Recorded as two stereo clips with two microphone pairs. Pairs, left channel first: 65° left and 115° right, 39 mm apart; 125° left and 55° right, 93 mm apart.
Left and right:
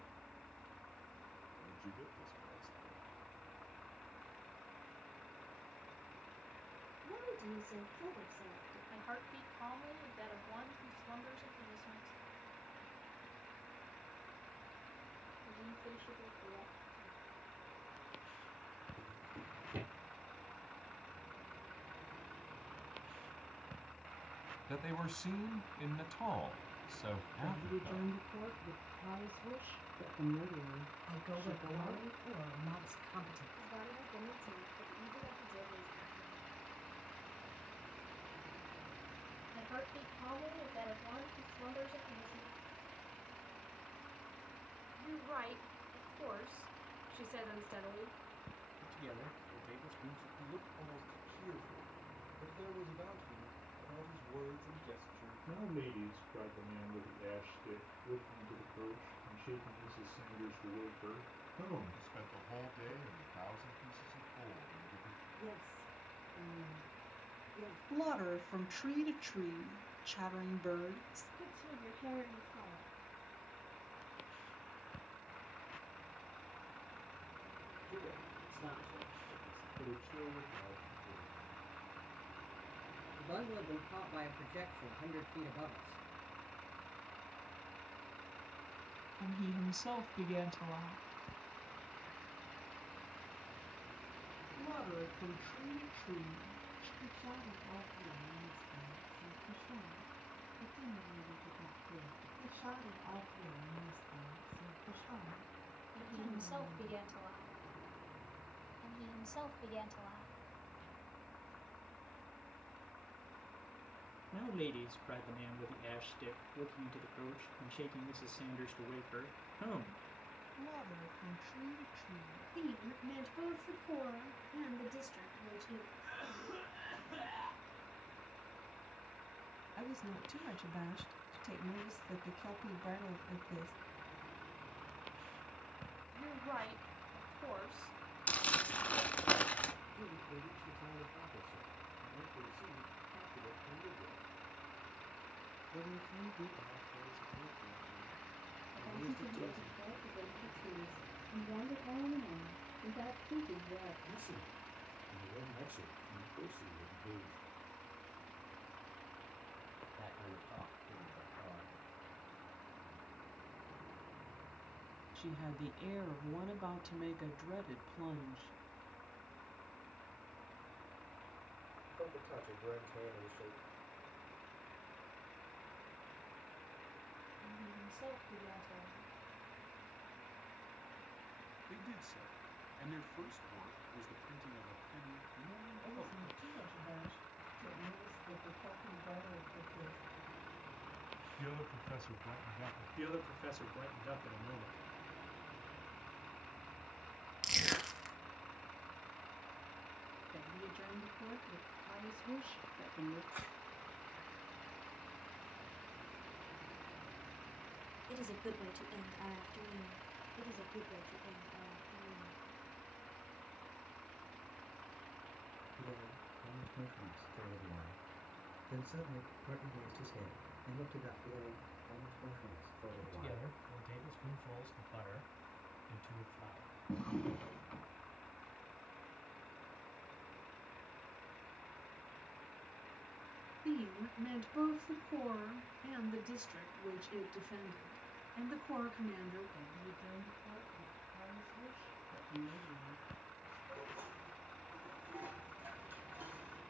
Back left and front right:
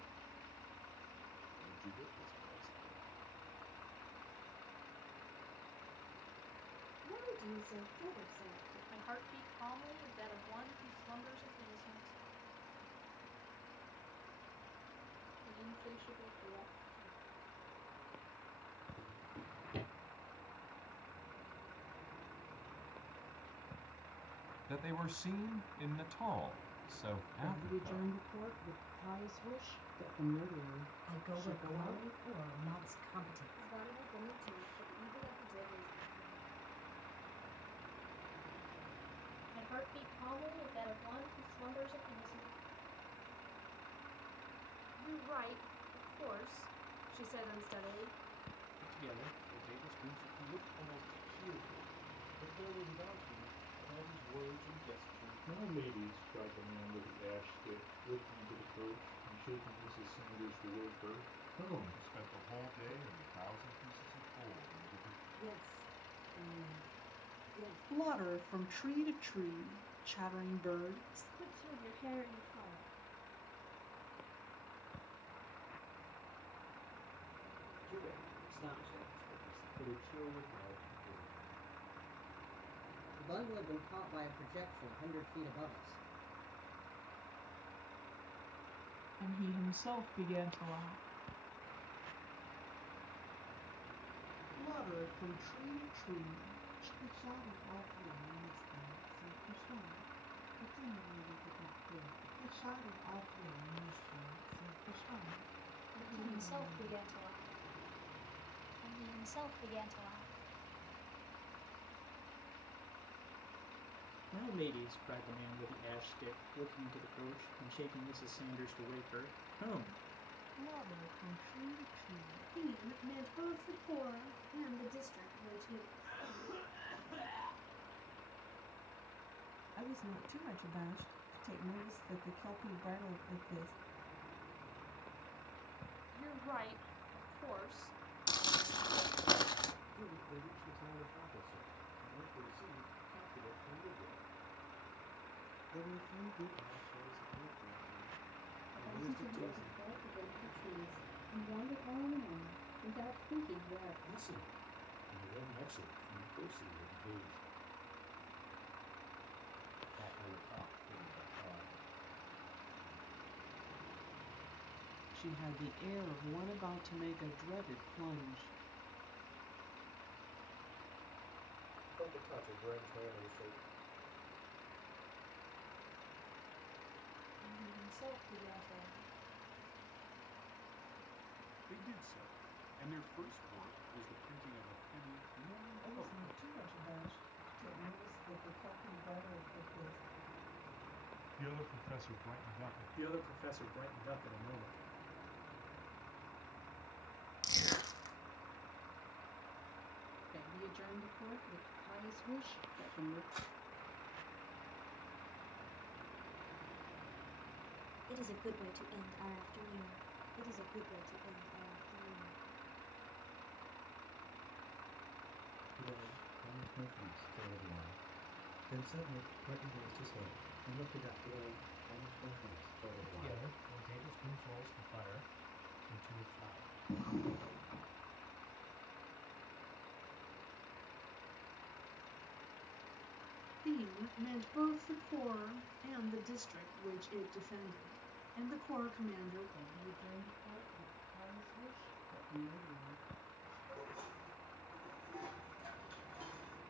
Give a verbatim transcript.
How'd you get this bracelet? Why do you so troublesome? Does my heart beat calmly as that of one who slumbers in innocence? An insatiable glut. That they were seen in Natal, South Africa. Have you returned to port with pious wish that the murderer I go where glory or amounts competence. That I have been retained, but the evil that he did is apprehended. My heart beat calmly as that of one who slumbers in innocence. You're right, of course, she said unsteadily. Together, they take the streets. He looked almost cheerful, but there was about him, about his words and gesture. Now, ladies, cried the man with the ash stick, lifting into the coach and shaking Missus Sanders to wake her. Come. We spent the whole day and a thousand pieces of gold in division. Yes. Um, yes. Flutter from tree to tree, chattering birds. Good sir, your hair and child. Too ready. Slouch like trees. But a chill without before them. The bundle had been caught by a projection a hundred feet above us. And he himself began to laugh. Flutter from tree to tree. The shadow of the landscape said the shadow, but dimly we could not hear it. The shadow of the landscape said the shadow. And he himself began to laugh. And he himself began to laugh. Now, ladies, cried the man with the ash stick, looking into the coach and shaking Missus Sanders to wake her. Come. Flutter from tree to tree. Theme meant both the corps and the district, which is... I was not too much abashed to take notice that the Kelpie bridled at this. You're right, of course. Soon they reached the town of Athelstan, and after the siege, captured it and lived in it. There were a few good pathways and a fountain. I got into the open park above the trees and wandered on and on without thinking where. Listen, and I read an excerpt from a closely written page. That kind of talk isn't that hard. She had the air of one about to make a dreaded plunge. I felt the touch of Graham's hand on his shoulder. And he himself began to laugh. They did so, and their first work was the printing of a penny morning I was not too much abashed to take notice that the Kelpie bridled at this. The other professor brightened up at the other professor brightened up in a moment. That we adjourned to port with the pious wish that the murder. It is a good way to end our afternoon. It is a good way to end our afternoon. Today, almost no trees, full of life. Then suddenly, Martin raised his head and lifted up. Today, almost no trees, full of life. Together, four tablespoonfuls of butter and two of flour. Theme meant both the corps and the district which it defended, and the corps commander. That we adjourned to port with the pious wish that the murderer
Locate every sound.
1.6 s a man speaking: 150° left, 3 m
7.0 s a woman speaking: 125° right, 3 m
8.9 s a woman speaking: 140° right, 1.1 m
15.4 s a woman speaking: 120° right, 5.5 m
19.0 s a drawer: 125° right, 3.5 m
24.7 s a man speaking: straight ahead, 1.0 m
27.4 s a woman speaking: 100° right, 6.5 m
31.1 s a woman speaking: 100° right, 1.4 m
33.6 s a woman speaking: 100° right, 5.5 m
39.5 s a woman speaking: 150° right, 4.5 m
45.0 s a woman speaking: 105° right, 1.6 m
48.8 s a man speaking: 155° right, 1.4 m
50.4 s a man speaking: 120° right, 5.5 m
55.5 s a man speaking: 135° right, 4 m
61.9 s a man speaking: 70° left, 1.7 m
65.3 s a woman speaking: 130° right, 3.5 m
67.9 s a woman speaking: 170° left, 1.2 m
71.4 s a woman speaking: 160° right, 2.5 m
77.9 s a man speaking: 130° right, 4 m
79.8 s a man speaking: 125° left, 3 m
83.2 s a man speaking: 100° right, 4 m
89.2 s a woman speaking: 20° right, 1.1 m
94.6 s a woman speaking: 95° left, 1.9 m
97.0 s a woman speaking: 110° right, 5 m
102.4 s a woman speaking: 130° right, 7.5 m
105.9 s a woman speaking: 105° right, 2 m
108.8 s a woman speaking: 35° left, 1.0 m
114.3 s a man speaking: 120° left, 2 m
120.6 s a woman speaking: 40° right, 1.2 m
122.5 s a woman speaking: 170° left, 1.8 m
126.0 s a cough: 170° right, 1.6 m
129.8 s a woman speaking: 70° right, 1.3 m
136.1 s a woman speaking: 145° right, 1.5 m
138.3 s crumpling: 105° left, 0.7 m
139.9 s a man speaking: 130° right, 3 m
145.7 s a man speaking: 155° left, 3 m
148.8 s a woman speaking: 145° right, 4 m
154.0 s a man speaking: 130° right, 5.5 m
160.0 s a man speaking: 120° right, 5 m
165.2 s a woman speaking: 155° right, 1.1 m
171.9 s a man speaking: 125° right, 8 m
177.4 s a woman speaking: 160° right, 3 m
181.7 s a man speaking: 175° right, 1.1 m
185.8 s a woman speaking: 145° right, 5 m
191.4 s a man speaking: 50° left, 1.3 m
193.0 s a man speaking: 175° left, 2 m
197.4 s crushing: 165° left, 1.2 m
200.3 s a woman speaking: 155° right, 2.5 m
203.3 s a camera shutter: 100° right, 6.5 m
208.1 s a woman speaking: 115° right, 1.4 m
210.4 s a woman speaking: 100° right, 4.5 m
215.8 s a man speaking: 120° right, 2.5 m
221.2 s a man speaking: 125° right, 7.5 m
223.0 s a man speaking: 75° left, 1.8 m
226.9 s a drawer: 115° left, 0.9 m
233.7 s a woman speaking: 140° right, 1.9 m
239.5 s a woman speaking: 110° right, 3.5 m
243.7 s dishes clattering: 125° right, 7 m